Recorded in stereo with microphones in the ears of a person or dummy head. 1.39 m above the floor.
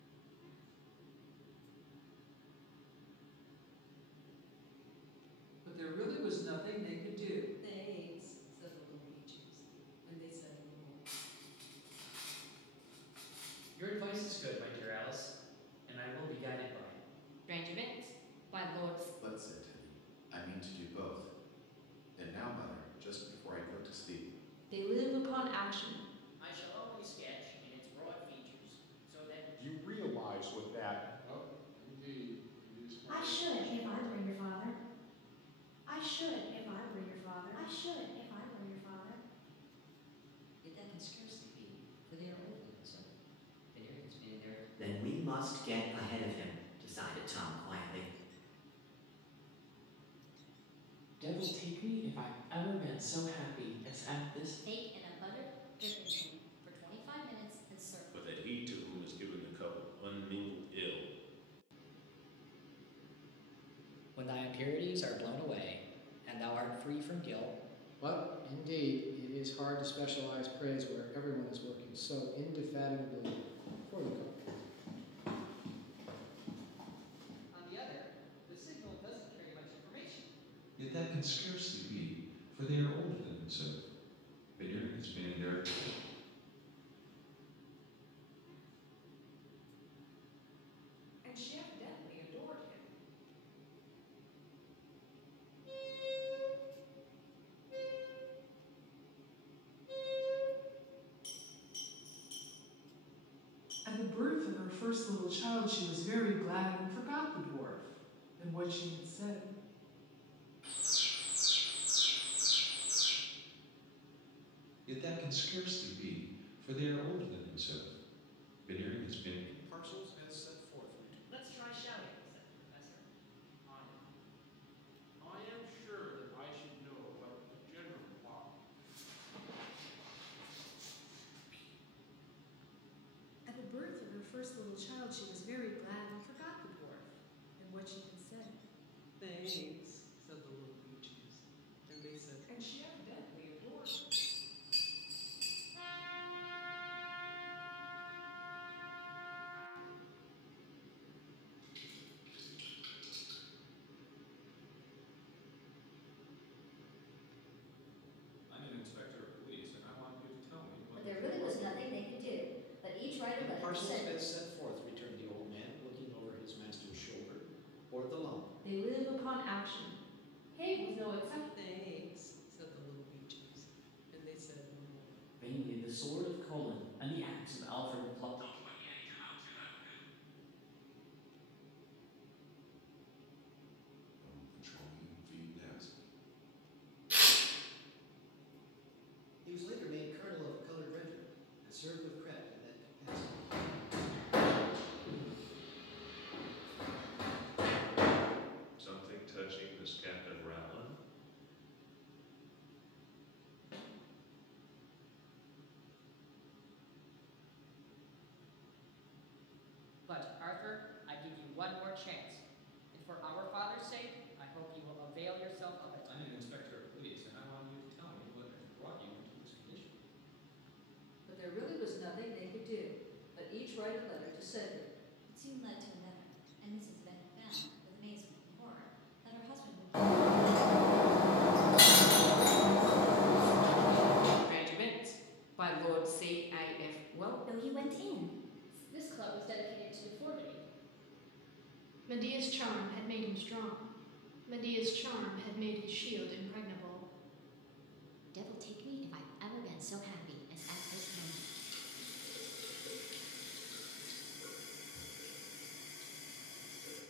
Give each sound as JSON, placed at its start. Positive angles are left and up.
{"t": 5.7, "sound": "a woman speaking", "side_deg": -75, "distance_m": 1.2}
{"t": 7.6, "sound": "a woman speaking", "side_deg": 85, "distance_m": 1.8}
{"t": 11.1, "sound": "cutlery clinking", "side_deg": 10, "distance_m": 0.5}
{"t": 13.8, "sound": "a man speaking", "side_deg": -25, "distance_m": 1.4}
{"t": 17.5, "sound": "a woman speaking", "side_deg": -45, "distance_m": 0.8}
{"t": 19.2, "sound": "a man speaking", "side_deg": 65, "distance_m": 1.5}
{"t": 24.7, "sound": "a woman speaking", "side_deg": -80, "distance_m": 0.8}
{"t": 26.4, "sound": "a man speaking", "side_deg": 70, "distance_m": 1.1}
{"t": 29.6, "sound": "a man speaking", "side_deg": 25, "distance_m": 0.7}
{"t": 31.2, "sound": "a man speaking", "side_deg": -50, "distance_m": 1.6}
{"t": 33.1, "sound": "a woman speaking", "side_deg": 90, "distance_m": 1.0}
{"t": 35.9, "sound": "a woman speaking", "side_deg": 85, "distance_m": 2.0}
{"t": 37.5, "sound": "a woman speaking", "side_deg": 70, "distance_m": 0.6}
{"t": 40.6, "sound": "a man speaking", "side_deg": 75, "distance_m": 1.8}
{"t": 44.8, "sound": "a man speaking", "side_deg": 0, "distance_m": 1.7}
{"t": 51.2, "sound": "a woman speaking", "side_deg": 5, "distance_m": 1.1}
{"t": 54.6, "sound": "a woman speaking", "side_deg": -50, "distance_m": 0.7}
{"t": 58.1, "sound": "a man speaking", "side_deg": -50, "distance_m": 0.7}
{"t": 64.2, "sound": "a man speaking", "side_deg": 55, "distance_m": 0.7}
{"t": 68.0, "sound": "a man speaking", "side_deg": 20, "distance_m": 0.5}
{"t": 73.2, "sound": "running footsteps", "side_deg": 35, "distance_m": 1.6}
{"t": 77.5, "sound": "a woman speaking", "side_deg": 25, "distance_m": 0.9}
{"t": 80.8, "sound": "a man speaking", "side_deg": -45, "distance_m": 1.0}
{"t": 85.7, "sound": "an explosion", "side_deg": -55, "distance_m": 1.4}
{"t": 91.2, "sound": "a woman speaking", "side_deg": 50, "distance_m": 1.1}
{"t": 95.7, "sound": "a squeak", "side_deg": 60, "distance_m": 2.0}
{"t": 101.2, "sound": "a dropped coin", "side_deg": 20, "distance_m": 1.1}
{"t": 103.8, "sound": "a woman speaking", "side_deg": -5, "distance_m": 1.2}
{"t": 110.6, "sound": "an alarm", "side_deg": -5, "distance_m": 1.9}
{"t": 114.9, "sound": "a man speaking", "side_deg": -50, "distance_m": 1.3}
{"t": 119.5, "sound": "a man speaking", "side_deg": 70, "distance_m": 0.8}
{"t": 121.3, "sound": "a man speaking", "side_deg": 65, "distance_m": 1.4}
{"t": 123.7, "sound": "a man speaking", "side_deg": -5, "distance_m": 1.5}
{"t": 128.7, "sound": "a squeak", "side_deg": -20, "distance_m": 0.7}
{"t": 131.5, "sound": "whispering", "side_deg": 0, "distance_m": 0.5}
{"t": 133.5, "sound": "a woman speaking", "side_deg": 50, "distance_m": 0.6}
{"t": 139.2, "sound": "a woman speaking", "side_deg": 10, "distance_m": 0.6}
{"t": 142.5, "sound": "a woman speaking", "side_deg": 45, "distance_m": 0.7}
{"t": 144.1, "sound": "a dropped coin", "side_deg": -30, "distance_m": 1.0}
{"t": 145.7, "sound": "a trumpet", "side_deg": -35, "distance_m": 1.8}
{"t": 151.6, "sound": "a crack", "side_deg": -25, "distance_m": 1.6}
{"t": 158.5, "sound": "a man speaking", "side_deg": 75, "distance_m": 1.9}
{"t": 160.9, "sound": "a woman speaking", "side_deg": 35, "distance_m": 0.8}
{"t": 163.4, "sound": "a man speaking", "side_deg": 25, "distance_m": 1.1}
{"t": 168.6, "sound": "a woman speaking", "side_deg": -15, "distance_m": 1.3}
{"t": 171.6, "sound": "a woman speaking", "side_deg": 50, "distance_m": 0.8}
{"t": 175.4, "sound": "a man speaking", "side_deg": 20, "distance_m": 1.1}
{"t": 178.4, "sound": "whispering", "side_deg": 20, "distance_m": 0.7}
{"t": 184.2, "sound": "a man speaking", "side_deg": 30, "distance_m": 1.5}
{"t": 187.1, "sound": "tearing paper", "side_deg": -15, "distance_m": 0.8}
{"t": 189.4, "sound": "a man speaking", "side_deg": -45, "distance_m": 0.9}
{"t": 193.1, "sound": "hammering", "side_deg": 30, "distance_m": 1.0}
{"t": 198.8, "sound": "a man speaking", "side_deg": -5, "distance_m": 1.7}
{"t": 203.7, "sound": "a snare drum", "side_deg": 50, "distance_m": 0.9}
{"t": 210.1, "sound": "a woman speaking", "side_deg": -65, "distance_m": 0.7}
{"t": 216.1, "sound": "a man speaking", "side_deg": -45, "distance_m": 1.2}
{"t": 221.3, "sound": "a woman speaking", "side_deg": 20, "distance_m": 1.3}
{"t": 225.3, "sound": "a woman speaking", "side_deg": -60, "distance_m": 0.9}
{"t": 229.9, "sound": "breaking glass", "side_deg": 20, "distance_m": 0.6}
{"t": 234.5, "sound": "a woman speaking", "side_deg": 85, "distance_m": 0.8}
{"t": 237.5, "sound": "a woman speaking", "side_deg": 0, "distance_m": 0.7}
{"t": 238.9, "sound": "a woman speaking", "side_deg": -35, "distance_m": 0.7}
{"t": 242.1, "sound": "a woman speaking", "side_deg": -50, "distance_m": 0.8}
{"t": 248.3, "sound": "a woman speaking", "side_deg": -75, "distance_m": 0.6}
{"t": 250.6, "sound": "a running tap", "side_deg": 60, "distance_m": 1.1}